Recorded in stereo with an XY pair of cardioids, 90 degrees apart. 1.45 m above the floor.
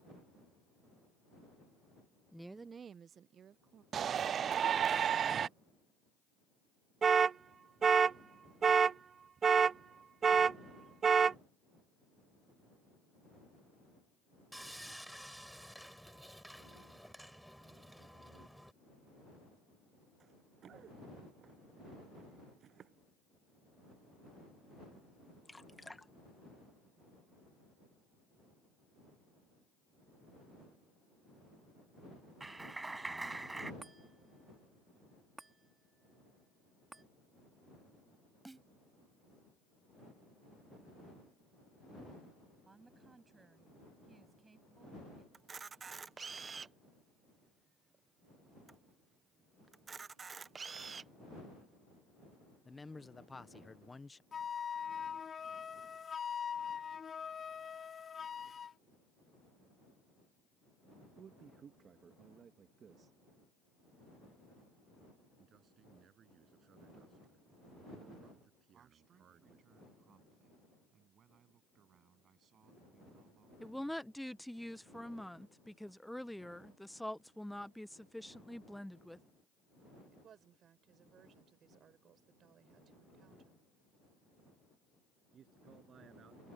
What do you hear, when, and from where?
2.3 s a woman speaking: 5° left; by 3.8 s 75° right
3.9 s a shout: 60° right
7.0 s an alarm: 50° right
14.5 s sawing: 5° right
20.2 s running footsteps: 65° right
25.4 s dripping: 15° left
32.4 s a clap: 20° right
33.8 s a chime: 25° right
38.5 s a snare drum: 20° right
42.6 s a woman speaking: 30° right
45.3 s a camera shutter: 40° right
52.6 s a man speaking: 20° left
54.3 s a flute: 45° left
61.2 s a man speaking: 60° right
65.4 s a man speaking: 65° right
68.7 s a man speaking: 65° right
73.6 s a woman speaking: straight ahead
80.1 s a woman speaking: 70° right
85.3 s a man speaking: 60° right